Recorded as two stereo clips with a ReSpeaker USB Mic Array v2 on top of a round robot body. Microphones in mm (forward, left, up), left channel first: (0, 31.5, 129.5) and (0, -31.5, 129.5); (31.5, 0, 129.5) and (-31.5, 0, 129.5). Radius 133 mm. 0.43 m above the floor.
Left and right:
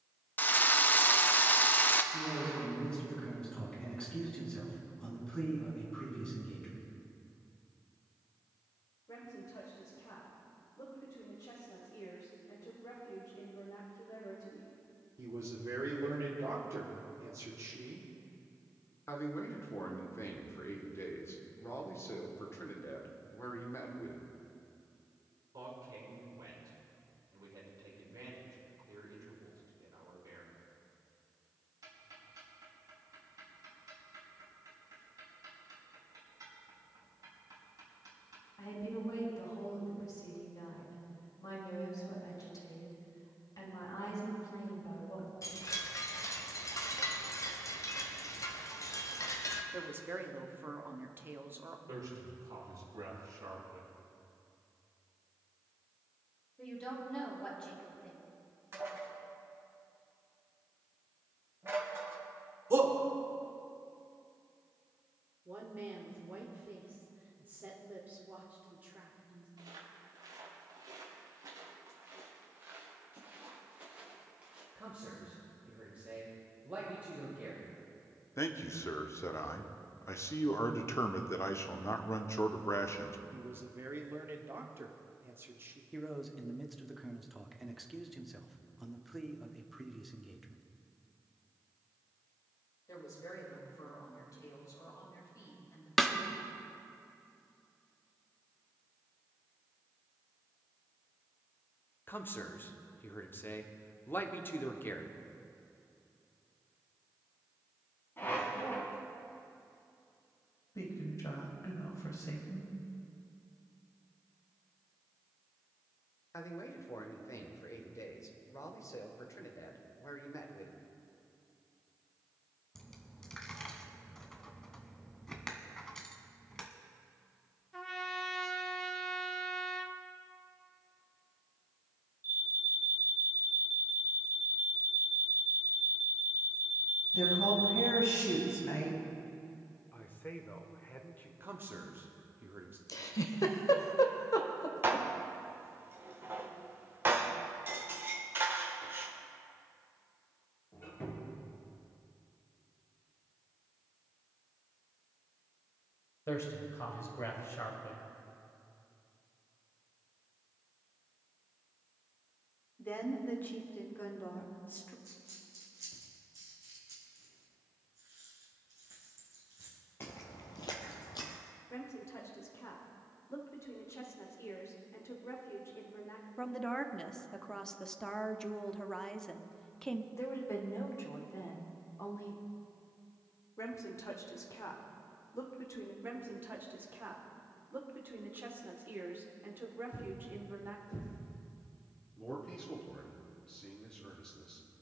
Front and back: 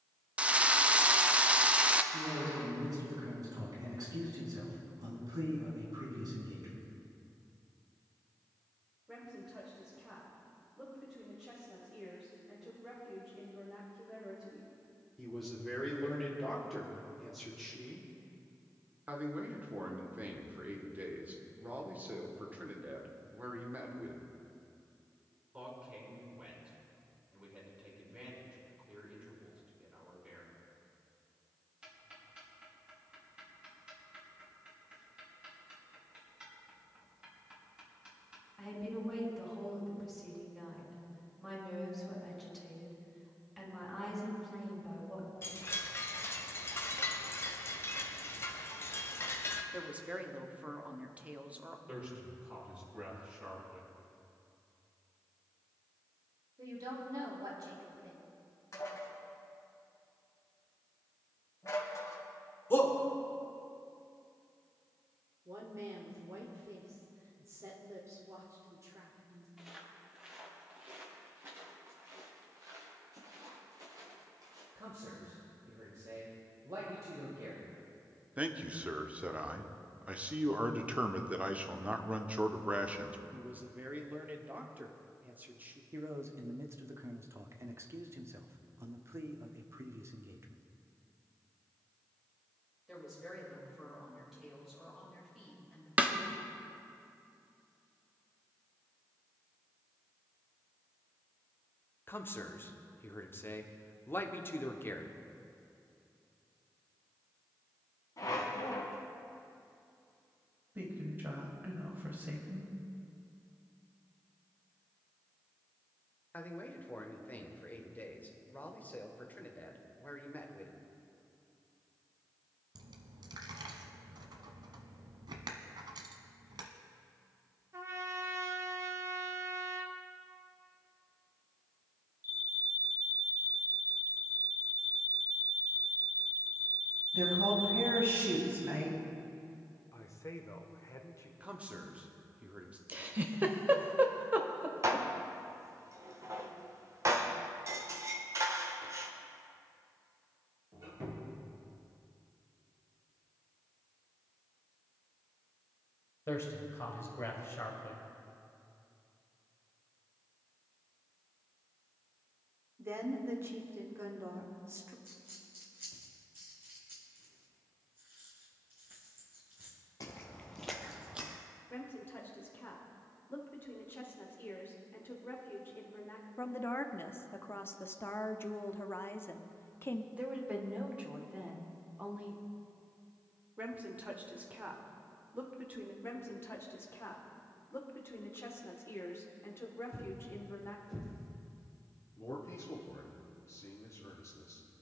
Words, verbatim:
Well, you use the correct talk and excuse yourself on the plea of a previous engagement. Remsen touched his cap, looked between the chestnut's ears, and took refuge in vernacularity. "He was a very learned doctor," answered she. Having waited for him in vain for eighty days, Raleigh sailed for Trinidad, where he met with Fog came and went, and we had to take advantage of the clear intervals to get our bearings. I had been awake the whole of the preceding night. My nerves were agitated, and my eyes inflamed by what There was very little fur on their tails or Thurston caught his breath sharply. So you don't know what Jacob thinks. One man with white face and set lips watched the trap and "Come, sirs," he heard him say, "light me to your gear." "Thank you, sir," said I. "I see you are determined that I shall not run short of rations." "He was a very learned doctor," answered she. He rose in the midst of the colonel's talk and excused himself on the plea of a previous engagement. There was very little fur on their tails or on their feet, and the "Come, sirs," he heard him say, "light me to their gear." Speak to the child, do not forsake him. Having waited for him in vain for eighty days, Raleigh sailed for Trinidad, where he met with They're called parachutes, mate. I say, though, hadn't you "Come, sirs," he heard him say. Thurston caught his breath sharply. Then the chieftain Gundar struck. Remsen touched his cap, looked between the chestnut's ears, and took refuge in vernac. From the darkness across the star-jeweled horizon came. There would have been no joy then, only. Remsen touched his cap, looked between the. Remsen touched his cap, looked between the chestnut's ears, and took refuge in vernac. More peaceful for him, seeing this earnestness,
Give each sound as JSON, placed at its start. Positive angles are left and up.
{"t": 0.4, "sound": "a drill", "azimuth_deg": 125, "distance_m": 0.9}
{"t": 2.1, "sound": "a man speaking", "azimuth_deg": 165, "distance_m": 4.5}
{"t": 9.1, "sound": "a woman speaking", "azimuth_deg": 100, "distance_m": 2.5}
{"t": 15.2, "sound": "a man speaking", "azimuth_deg": -90, "distance_m": 2.0}
{"t": 19.1, "sound": "a man speaking", "azimuth_deg": 120, "distance_m": 2.0}
{"t": 25.5, "sound": "a man speaking", "azimuth_deg": -115, "distance_m": 6.0}
{"t": 31.8, "sound": "ticking", "azimuth_deg": -110, "distance_m": 4.5}
{"t": 38.6, "sound": "a woman speaking", "azimuth_deg": 90, "distance_m": 5.5}
{"t": 45.4, "sound": "a chime", "azimuth_deg": 55, "distance_m": 1.0}
{"t": 49.7, "sound": "a woman speaking", "azimuth_deg": -120, "distance_m": 1.4}
{"t": 51.9, "sound": "a man speaking", "azimuth_deg": -115, "distance_m": 4.5}
{"t": 56.6, "sound": "a woman speaking", "azimuth_deg": 165, "distance_m": 4.5}
{"t": 58.7, "sound": "dishes clattering", "azimuth_deg": -40, "distance_m": 3.0}
{"t": 62.7, "sound": "a shout", "azimuth_deg": -50, "distance_m": 2.0}
{"t": 65.5, "sound": "a woman speaking", "azimuth_deg": -145, "distance_m": 1.7}
{"t": 69.6, "sound": "footsteps", "azimuth_deg": -100, "distance_m": 4.5}
{"t": 74.8, "sound": "a man speaking", "azimuth_deg": -155, "distance_m": 3.0}
{"t": 78.4, "sound": "a man speaking", "azimuth_deg": 115, "distance_m": 1.1}
{"t": 83.3, "sound": "a man speaking", "azimuth_deg": -125, "distance_m": 1.5}
{"t": 85.9, "sound": "a man speaking", "azimuth_deg": 180, "distance_m": 1.3}
{"t": 92.9, "sound": "a woman speaking", "azimuth_deg": 95, "distance_m": 3.0}
{"t": 96.0, "sound": "a snare drum", "azimuth_deg": 170, "distance_m": 1.4}
{"t": 102.1, "sound": "a man speaking", "azimuth_deg": 45, "distance_m": 1.2}
{"t": 108.2, "sound": "a squeak", "azimuth_deg": 35, "distance_m": 1.9}
{"t": 110.8, "sound": "a man speaking", "azimuth_deg": 120, "distance_m": 3.0}
{"t": 116.3, "sound": "a man speaking", "azimuth_deg": 60, "distance_m": 1.6}
{"t": 122.8, "sound": "a dropped coin", "azimuth_deg": 170, "distance_m": 0.7}
{"t": 127.7, "sound": "a trumpet", "azimuth_deg": 170, "distance_m": 1.2}
{"t": 132.2, "sound": "an alarm", "azimuth_deg": 125, "distance_m": 2.0}
{"t": 137.1, "sound": "a woman speaking", "azimuth_deg": 125, "distance_m": 3.5}
{"t": 139.9, "sound": "a man speaking", "azimuth_deg": 35, "distance_m": 1.5}
{"t": 141.4, "sound": "a man speaking", "azimuth_deg": -120, "distance_m": 1.3}
{"t": 142.9, "sound": "a giggle", "azimuth_deg": 115, "distance_m": 1.0}
{"t": 144.8, "sound": "dishes clattering", "azimuth_deg": -140, "distance_m": 1.4}
{"t": 150.7, "sound": "a squeak", "azimuth_deg": 145, "distance_m": 3.5}
{"t": 156.3, "sound": "a man speaking", "azimuth_deg": 45, "distance_m": 2.5}
{"t": 162.8, "sound": "a woman speaking", "azimuth_deg": 140, "distance_m": 1.7}
{"t": 165.1, "sound": "a dropped coin", "azimuth_deg": -125, "distance_m": 3.5}
{"t": 170.0, "sound": "footsteps", "azimuth_deg": 35, "distance_m": 0.5}
{"t": 171.7, "sound": "a woman speaking", "azimuth_deg": 55, "distance_m": 1.9}
{"t": 176.4, "sound": "a woman speaking", "azimuth_deg": 15, "distance_m": 1.0}
{"t": 180.1, "sound": "a woman speaking", "azimuth_deg": 115, "distance_m": 2.0}
{"t": 183.6, "sound": "a woman speaking", "azimuth_deg": 115, "distance_m": 1.5}
{"t": 186.0, "sound": "a woman speaking", "azimuth_deg": -40, "distance_m": 2.0}
{"t": 189.9, "sound": "a thud", "azimuth_deg": 90, "distance_m": 2.5}
{"t": 192.2, "sound": "a man speaking", "azimuth_deg": 15, "distance_m": 1.7}